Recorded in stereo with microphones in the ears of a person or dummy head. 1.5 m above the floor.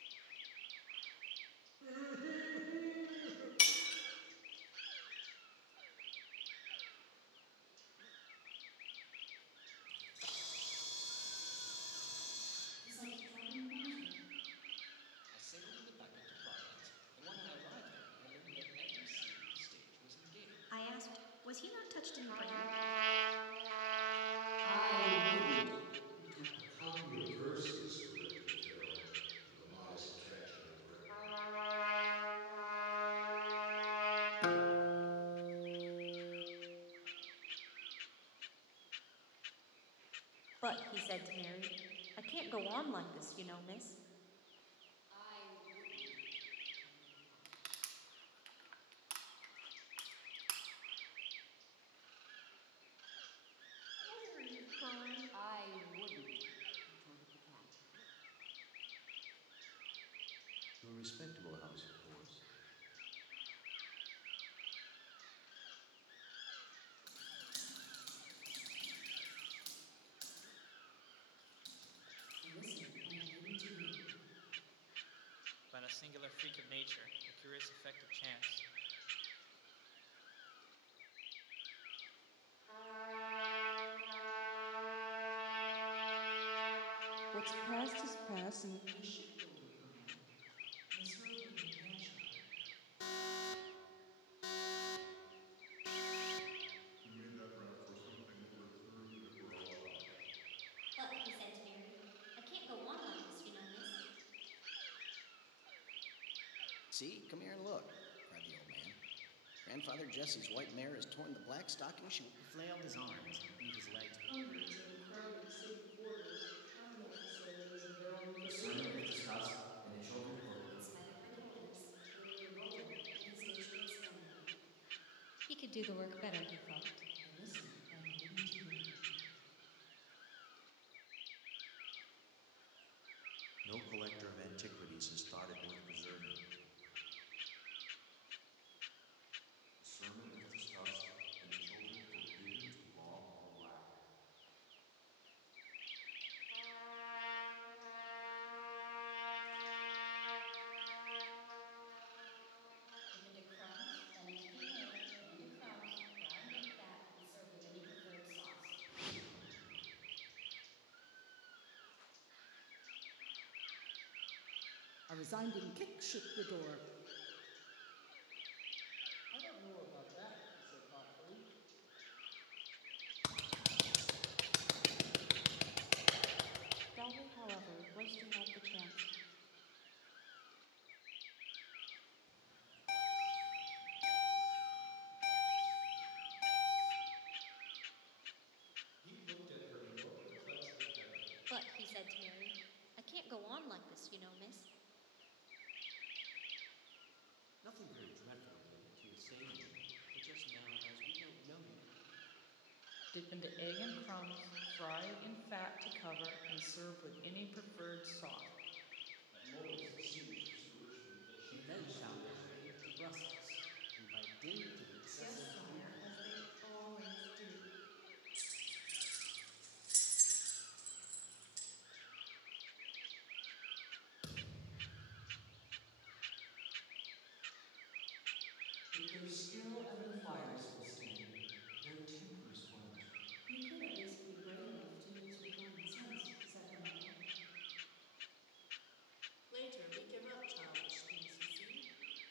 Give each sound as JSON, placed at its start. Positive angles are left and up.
{"t": 1.8, "sound": "laughter", "side_deg": -70, "distance_m": 1.5}
{"t": 3.6, "sound": "breaking glass", "side_deg": 35, "distance_m": 1.5}
{"t": 9.9, "sound": "a camera shutter", "side_deg": 35, "distance_m": 1.2}
{"t": 12.8, "sound": "a woman speaking", "side_deg": -5, "distance_m": 5.0}
{"t": 15.3, "sound": "a man speaking", "side_deg": -35, "distance_m": 1.9}
{"t": 20.7, "sound": "a woman speaking", "side_deg": 75, "distance_m": 1.0}
{"t": 22.3, "sound": "a trumpet", "side_deg": -45, "distance_m": 0.7}
{"t": 24.6, "sound": "a woman speaking", "side_deg": 45, "distance_m": 2.0}
{"t": 26.6, "sound": "a man speaking", "side_deg": -60, "distance_m": 4.0}
{"t": 31.1, "sound": "a trumpet", "side_deg": 45, "distance_m": 1.6}
{"t": 34.4, "sound": "a guitar", "side_deg": 60, "distance_m": 0.8}
{"t": 40.6, "sound": "a woman speaking", "side_deg": 10, "distance_m": 0.7}
{"t": 45.1, "sound": "a woman speaking", "side_deg": -60, "distance_m": 3.5}
{"t": 47.5, "sound": "crushing", "side_deg": -45, "distance_m": 0.8}
{"t": 54.0, "sound": "a woman speaking", "side_deg": 0, "distance_m": 1.5}
{"t": 55.3, "sound": "a woman speaking", "side_deg": -10, "distance_m": 1.1}
{"t": 60.8, "sound": "a man speaking", "side_deg": 0, "distance_m": 1.0}
{"t": 67.1, "sound": "typing on a keyboard", "side_deg": -30, "distance_m": 2.5}
{"t": 72.4, "sound": "a woman speaking", "side_deg": -70, "distance_m": 3.5}
{"t": 75.7, "sound": "a man speaking", "side_deg": -70, "distance_m": 0.6}
{"t": 82.7, "sound": "a trumpet", "side_deg": 5, "distance_m": 4.5}
{"t": 87.3, "sound": "a woman speaking", "side_deg": 20, "distance_m": 0.5}
{"t": 88.9, "sound": "a woman speaking", "side_deg": -45, "distance_m": 3.0}
{"t": 93.0, "sound": "an alarm", "side_deg": 70, "distance_m": 0.8}
{"t": 97.0, "sound": "a man speaking", "side_deg": -55, "distance_m": 3.5}
{"t": 101.0, "sound": "a woman speaking", "side_deg": -35, "distance_m": 3.5}
{"t": 106.9, "sound": "a man speaking", "side_deg": 55, "distance_m": 0.5}
{"t": 112.4, "sound": "a man speaking", "side_deg": -55, "distance_m": 0.9}
{"t": 114.3, "sound": "a woman speaking", "side_deg": -45, "distance_m": 5.5}
{"t": 118.5, "sound": "a man speaking", "side_deg": -70, "distance_m": 2.5}
{"t": 120.7, "sound": "a woman speaking", "side_deg": -90, "distance_m": 4.0}
{"t": 125.5, "sound": "a woman speaking", "side_deg": 45, "distance_m": 0.8}
{"t": 127.2, "sound": "a woman speaking", "side_deg": -20, "distance_m": 2.5}
{"t": 133.6, "sound": "a man speaking", "side_deg": -60, "distance_m": 1.0}
{"t": 139.8, "sound": "a man speaking", "side_deg": -50, "distance_m": 2.0}
{"t": 146.5, "sound": "a trumpet", "side_deg": 30, "distance_m": 1.2}
{"t": 153.1, "sound": "a woman speaking", "side_deg": 5, "distance_m": 5.5}
{"t": 158.9, "sound": "a whoosh", "side_deg": -5, "distance_m": 0.8}
{"t": 165.1, "sound": "a woman speaking", "side_deg": -55, "distance_m": 0.5}
{"t": 169.3, "sound": "a woman speaking", "side_deg": 25, "distance_m": 1.4}
{"t": 173.2, "sound": "a clap", "side_deg": 45, "distance_m": 0.6}
{"t": 177.0, "sound": "a woman speaking", "side_deg": -10, "distance_m": 1.0}
{"t": 182.3, "sound": "a bell", "side_deg": 50, "distance_m": 1.8}
{"t": 189.0, "sound": "a man speaking", "side_deg": -65, "distance_m": 4.5}
{"t": 191.5, "sound": "a woman speaking", "side_deg": -20, "distance_m": 0.7}
{"t": 197.6, "sound": "a man speaking", "side_deg": -80, "distance_m": 1.0}
{"t": 203.1, "sound": "a woman speaking", "side_deg": 15, "distance_m": 1.1}
{"t": 209.3, "sound": "a man speaking", "side_deg": 15, "distance_m": 3.0}
{"t": 211.5, "sound": "a man speaking", "side_deg": -65, "distance_m": 1.0}
{"t": 215.2, "sound": "a woman speaking", "side_deg": 50, "distance_m": 1.6}
{"t": 218.3, "sound": "keys jangling", "side_deg": -80, "distance_m": 3.5}
{"t": 224.2, "sound": "a thud", "side_deg": 30, "distance_m": 0.8}
{"t": 228.9, "sound": "a woman speaking", "side_deg": 5, "distance_m": 5.0}
{"t": 233.5, "sound": "a woman speaking", "side_deg": -65, "distance_m": 3.0}
{"t": 239.5, "sound": "a woman speaking", "side_deg": 70, "distance_m": 1.3}